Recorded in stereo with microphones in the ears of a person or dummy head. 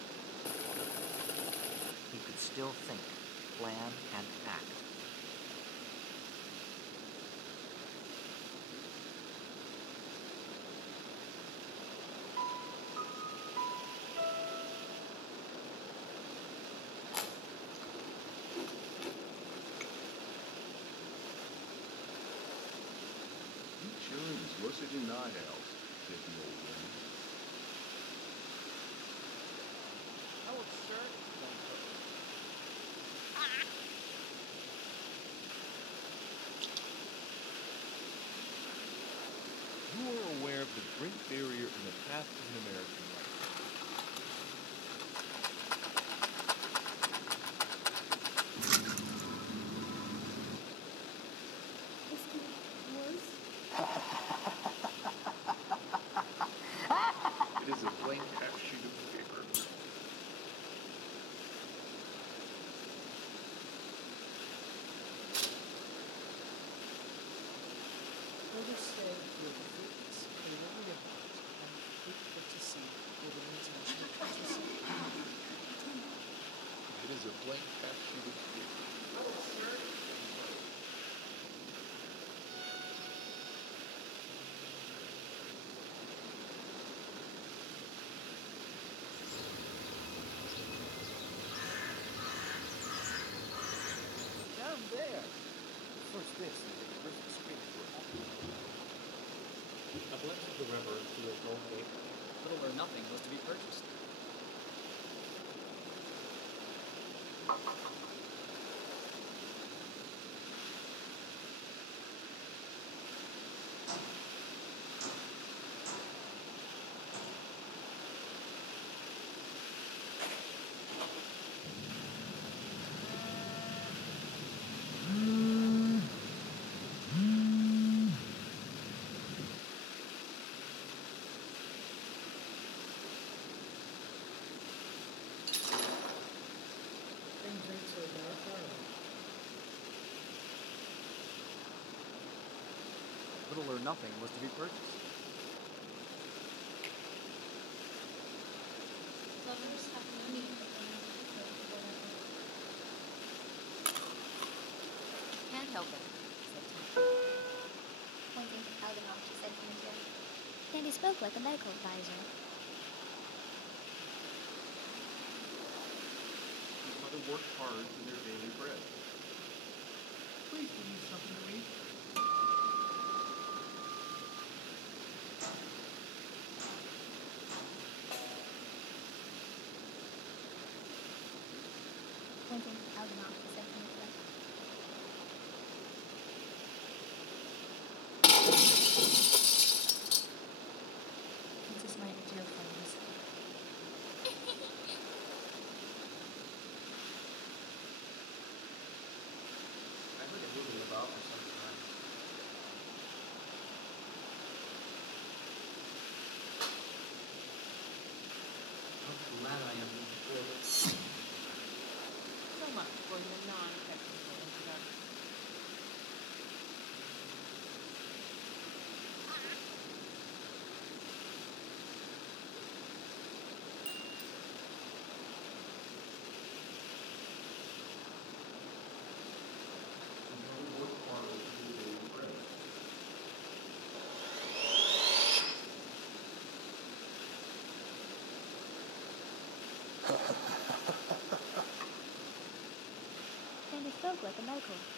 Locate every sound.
0.5 s boiling: 15° left (ahead or behind), 0.6 m
2.1 s a man speaking: 10° right (ahead or behind), 1.2 m
12.4 s a piano: 75° right (ahead or behind), 4 m
17.1 s chewing: centre (ahead or behind), 3.5 m
23.8 s a man speaking: 5° right (ahead or behind), 3 m
30.4 s a woman speaking: 35° right (ahead or behind), 1.0 m
33.4 s laughter: 45° left (ahead or behind), 0.5 m
36.6 s dripping: 45° right (ahead or behind), 1.7 m
39.9 s a man speaking: 15° left (ahead or behind), 1.0 m
43.2 s crumpling: 35° left (ahead or behind), 4 m
45.1 s a rattle: 15° left (ahead or behind), 0.9 m
48.6 s a splash: 65° right (ahead or behind), 1.5 m
52.1 s a woman speaking: 35° left (ahead or behind), 4.5 m
53.7 s laughter: 5° left (ahead or behind), 0.6 m
57.6 s a man speaking: 55° right (ahead or behind), 3 m
59.5 s a clunk: 75° left (ahead or behind), 0.7 m
65.3 s tearing paper: 75° right (ahead or behind), 3.5 m
68.5 s a man speaking: 75° right (ahead or behind), 2 m
73.7 s throat clearing: 10° left (ahead or behind), 7.5 m
77.0 s a man speaking: 30° right (ahead or behind), 1.5 m
79.1 s a woman speaking: 45° right (ahead or behind), 6.5 m
82.4 s a violin: 70° right (ahead or behind), 4 m
89.1 s a bird: 65° left (ahead or behind), 3 m
94.6 s a man speaking: 15° right (ahead or behind), 0.7 m
98.1 s tapping: 5° left (ahead or behind), 1.7 m
100.1 s a man speaking: 45° right (ahead or behind), 3 m
102.4 s a man speaking: 70° left (ahead or behind), 1.6 m
107.5 s tapping: 75° right (ahead or behind), 1.1 m
113.9 s footsteps: 65° right (ahead or behind), 4 m; by 117.4 s 80° right, 8.5 m
120.2 s footsteps: 45° right (ahead or behind), 6.5 m; by 121.5 s 35° right (ahead or behind), 7 m
121.6 s a phone buzzing: 30° left (ahead or behind), 0.6 m
135.5 s breaking glass: 70° right (ahead or behind), 7 m
137.4 s a man speaking: 15° right (ahead or behind), 5 m
143.5 s a man speaking: 15° right (ahead or behind), 0.5 m
146.8 s a finger snap: 35° right (ahead or behind), 9.5 m
149.4 s a woman speaking: 55° right (ahead or behind), 6.5 m
153.8 s chewing: 30° right (ahead or behind), 1.4 m
155.5 s a woman speaking: 5° left (ahead or behind), 1.1 m
157.0 s a piano: 80° right, 1.4 m
158.3 s a woman speaking: 50° right (ahead or behind), 4 m
160.7 s a woman speaking: 55° left (ahead or behind), 0.5 m
166.8 s a man speaking: 5° right (ahead or behind), 3 m
172.2 s a guitar: 35° right (ahead or behind), 0.8 m
175.4 s footsteps: 60° right (ahead or behind), 4.5 m
178.1 s a snare drum: 35° left (ahead or behind), 3 m
182.5 s a woman speaking: 15° left (ahead or behind), 1.7 m
188.2 s breaking glass: 40° left (ahead or behind), 1.7 m
191.7 s a woman speaking: 5° left (ahead or behind), 2.5 m
194.2 s a giggle: 45° left (ahead or behind), 1.0 m
200.2 s a man speaking: 80° right, 5.5 m
206.6 s a clap: 85° right, 5.5 m
209.0 s a man speaking: 80° right, 6 m
210.6 s a thud: 65° right (ahead or behind), 3 m
212.5 s a woman speaking: 30° right (ahead or behind), 3 m
219.3 s laughter: 20° right (ahead or behind), 1.2 m
223.8 s a chime: 35° right (ahead or behind), 2.5 m
230.3 s a man speaking: 85° right, 7.5 m
233.9 s sawing: 30° right (ahead or behind), 8 m
240.0 s laughter: 60° right (ahead or behind), 0.7 m
241.8 s chopping: 15° right (ahead or behind), 8.5 m
243.7 s a woman speaking: 5° left (ahead or behind), 0.8 m